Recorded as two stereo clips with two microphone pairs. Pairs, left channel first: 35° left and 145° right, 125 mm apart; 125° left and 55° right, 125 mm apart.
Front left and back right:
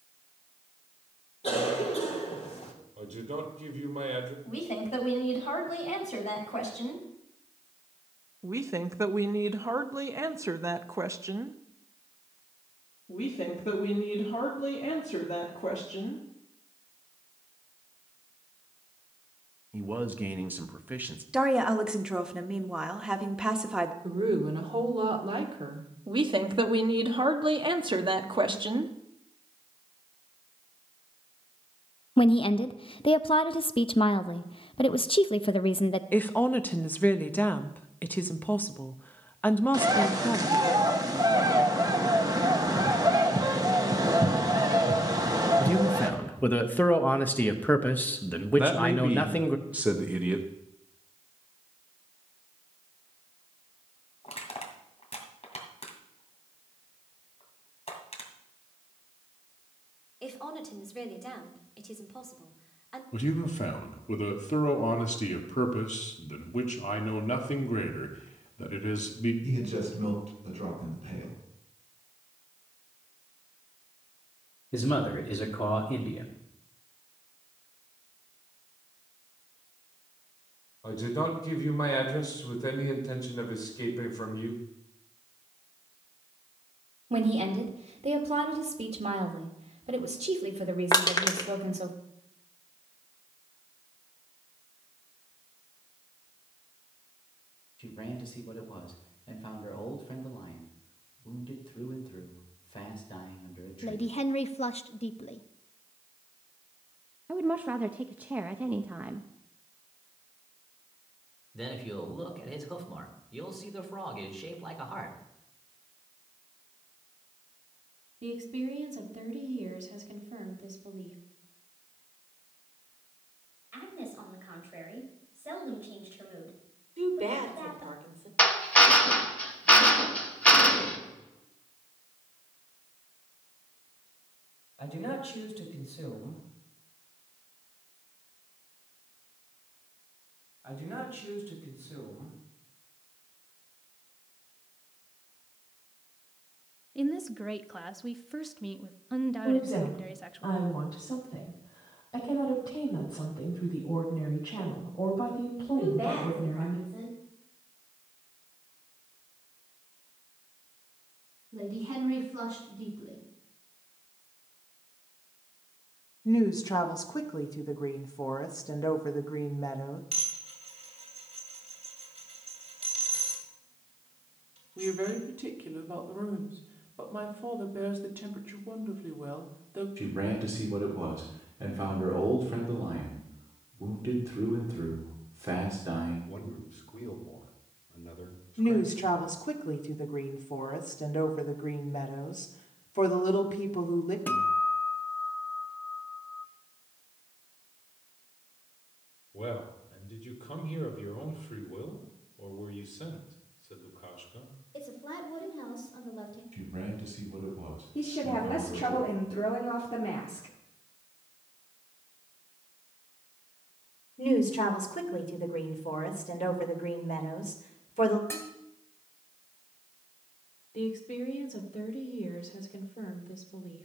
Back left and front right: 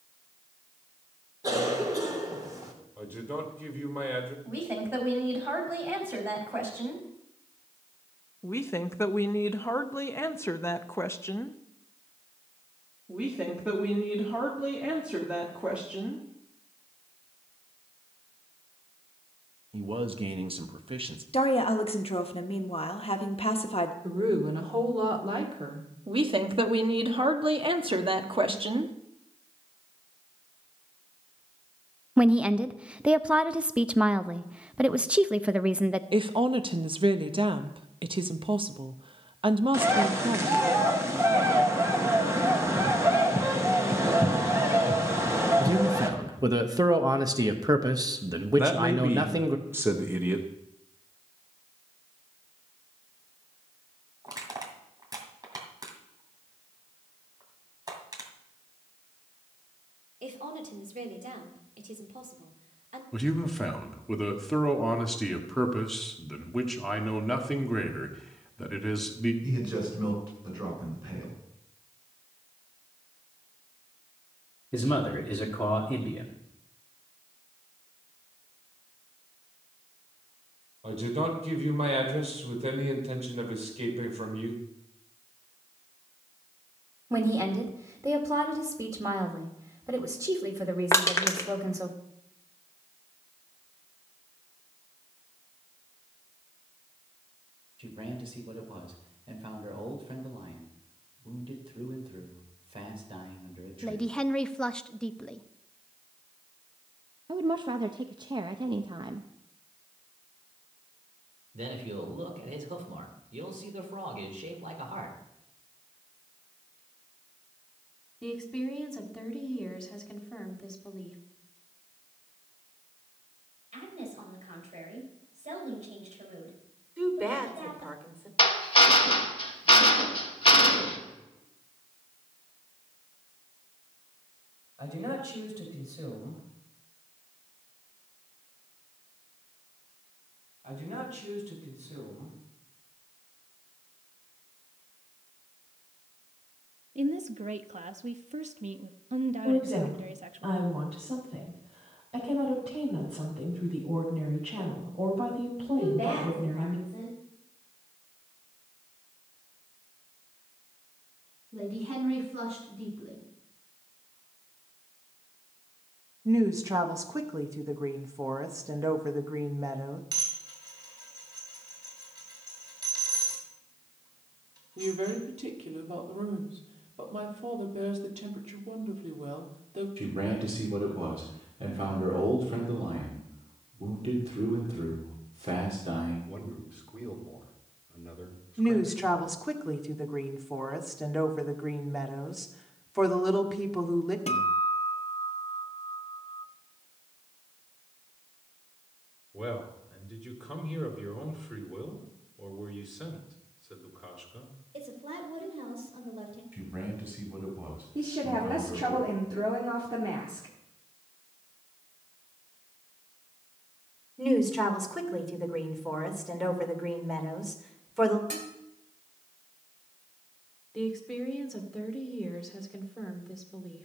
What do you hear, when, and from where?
1.4 s a cough: 5° left, 3 m
3.0 s a man speaking: 125° right, 2.5 m
4.5 s a woman speaking: 15° left, 4 m
8.4 s a woman speaking: 175° left, 0.6 m
13.1 s a woman speaking: 25° left, 1.5 m
19.7 s a man speaking: 75° right, 0.9 m
21.3 s a woman speaking: 135° left, 1.2 m
24.0 s a woman speaking: 100° right, 1.9 m
26.1 s a woman speaking: 95° right, 1.0 m
32.2 s a woman speaking: 25° left, 0.5 m
36.1 s a woman speaking: 35° right, 0.6 m
39.7 s a bird: 105° right, 1.2 m
45.6 s a man speaking: 30° right, 0.8 m
48.6 s a man speaking: 90° right, 0.8 m
54.2 s crushing: 5° left, 2 m
60.2 s a woman speaking: 50° right, 1.9 m
63.1 s a man speaking: 40° left, 1.5 m
69.4 s a man speaking: 110° right, 7 m
74.7 s a man speaking: 45° left, 1.9 m
80.8 s a man speaking: 25° right, 3 m
87.1 s a woman speaking: 115° right, 2 m
90.9 s crushing: 70° left, 1.0 m
97.8 s a man speaking: 10° right, 3.5 m
103.8 s a woman speaking: 45° left, 0.6 m
107.3 s a woman speaking: 75° right, 0.5 m
111.5 s a man speaking: 55° right, 2.5 m
118.2 s a woman speaking: 150° right, 2.0 m
123.7 s a woman speaking: 70° right, 4 m
127.0 s a woman speaking: 125° right, 2.5 m
128.4 s a drill: 110° left, 1.3 m
134.8 s a man speaking: 5° left, 5 m
140.6 s a man speaking: 70° right, 5 m
146.9 s a woman speaking: 55° right, 0.7 m
149.4 s a woman speaking: 20° right, 4.5 m
155.8 s a woman speaking: 75° right, 4 m
161.5 s a woman speaking: 85° right, 7.5 m
166.2 s a woman speaking: 5° right, 1.2 m
170.1 s dishes clattering: 110° right, 3 m
174.8 s a woman speaking: 75° right, 2 m
180.0 s a man speaking: 80° right, 2.5 m
186.3 s a man speaking: 25° left, 2.5 m
188.6 s a woman speaking: 35° left, 1.6 m
194.3 s a guitar: 110° left, 0.9 m
199.3 s a man speaking: 25° left, 3 m
204.7 s a woman speaking: 15° right, 3 m
206.5 s a man speaking: 130° right, 3.5 m
207.9 s a woman speaking: straight ahead, 2.0 m
214.2 s a woman speaking: 35° left, 2.5 m
218.3 s dishes clattering: 35° right, 2 m
220.7 s a woman speaking: 40° left, 2 m